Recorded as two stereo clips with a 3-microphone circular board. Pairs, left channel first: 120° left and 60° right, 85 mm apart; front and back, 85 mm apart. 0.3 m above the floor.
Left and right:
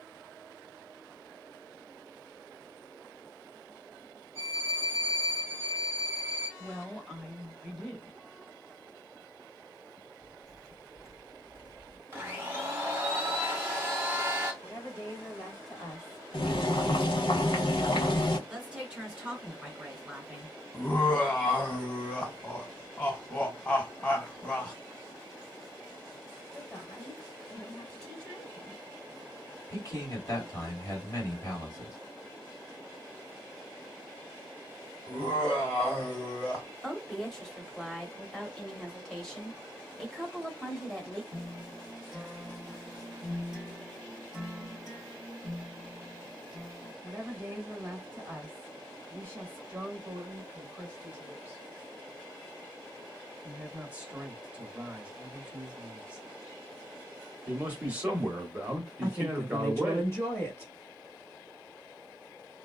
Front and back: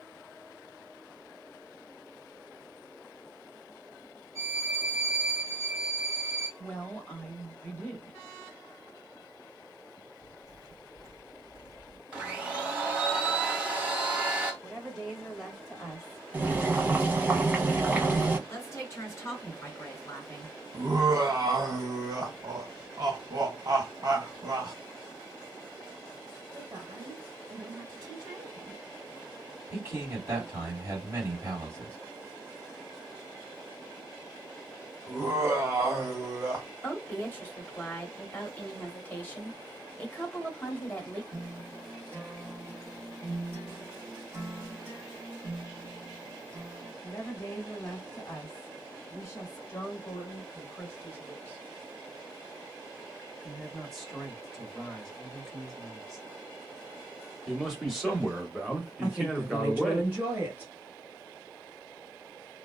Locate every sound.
4.3 s a violin: 155° left, 1.3 m
6.6 s a woman speaking: 45° left, 0.9 m
10.0 s footsteps: 115° right, 0.7 m; by 12.0 s 140° left, 1.1 m
12.1 s a blender: 115° right, 1.2 m
14.6 s a woman speaking: 95° left, 1.2 m
16.3 s boiling: 110° left, 0.6 m
18.5 s a woman speaking: 10° left, 1.5 m
20.7 s laughter: 170° right, 1.7 m
26.5 s a woman speaking: 170° right, 1.8 m
29.7 s a man speaking: 145° left, 1.7 m
35.1 s laughter: straight behind, 1.7 m
36.8 s a woman speaking: 40° left, 1.0 m
41.3 s a guitar: 155° right, 1.2 m
47.0 s a woman speaking: 20° right, 1.3 m
49.7 s a woman speaking: 10° right, 1.3 m
53.4 s a man speaking: 85° right, 0.9 m
57.5 s a man speaking: 90° right, 1.0 m
59.0 s a woman speaking: 135° left, 1.4 m